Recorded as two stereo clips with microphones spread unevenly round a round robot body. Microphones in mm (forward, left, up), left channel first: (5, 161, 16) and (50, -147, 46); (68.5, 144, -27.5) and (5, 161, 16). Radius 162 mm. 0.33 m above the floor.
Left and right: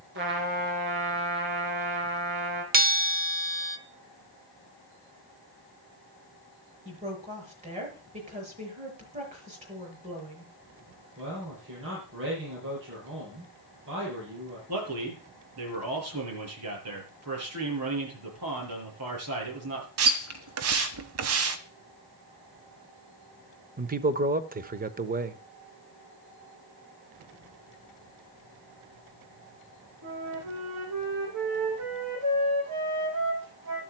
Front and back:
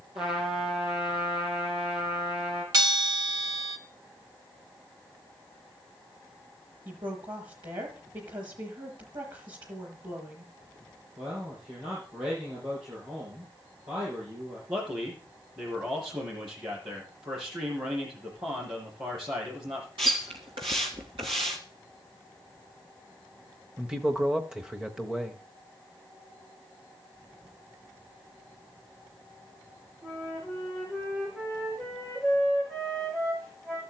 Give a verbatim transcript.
You broke off there because we heard the breakfast horn blowing. Well, if you're not bragging about your home, if I were you... Uh... Luckily, they were all swimming when she got there. For a stream running into the pond on the far side, it was not... When people grow up, they forget the way.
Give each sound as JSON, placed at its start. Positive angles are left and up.
{"t": 0.1, "sound": "a trumpet", "azimuth_deg": -140, "distance_m": 3.0}
{"t": 2.7, "sound": "a bell", "azimuth_deg": -130, "distance_m": 1.1}
{"t": 6.8, "sound": "a woman speaking", "azimuth_deg": -150, "distance_m": 6.5}
{"t": 11.2, "sound": "a man speaking", "azimuth_deg": -135, "distance_m": 7.0}
{"t": 14.7, "sound": "a man speaking", "azimuth_deg": -125, "distance_m": 7.5}
{"t": 20.0, "sound": "a splash", "azimuth_deg": -130, "distance_m": 1.0}
{"t": 23.8, "sound": "a man speaking", "azimuth_deg": -40, "distance_m": 0.9}
{"t": 30.0, "sound": "a flute", "azimuth_deg": -115, "distance_m": 4.0}